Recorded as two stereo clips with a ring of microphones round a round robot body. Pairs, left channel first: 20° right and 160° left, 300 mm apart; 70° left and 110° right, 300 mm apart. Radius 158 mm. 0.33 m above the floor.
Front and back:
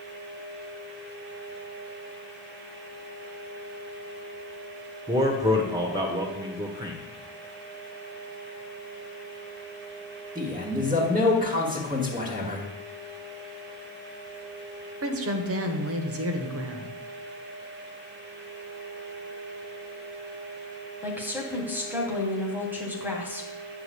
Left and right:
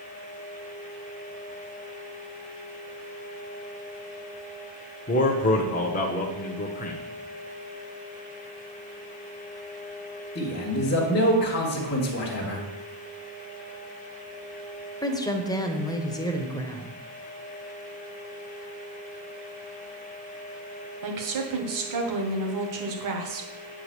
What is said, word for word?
More protocol about welcoming to a crane. The end is of no consequence whatever. Prince jumped down and laid his ear to the ground. Like serpents struggling in a vulture's grasp,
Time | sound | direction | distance
5.1 | a man speaking | 95° left | 1.2 m
10.3 | a man speaking | 90° left | 1.8 m
15.0 | a woman speaking | 140° left | 1.3 m
21.0 | a woman speaking | 120° right | 2.5 m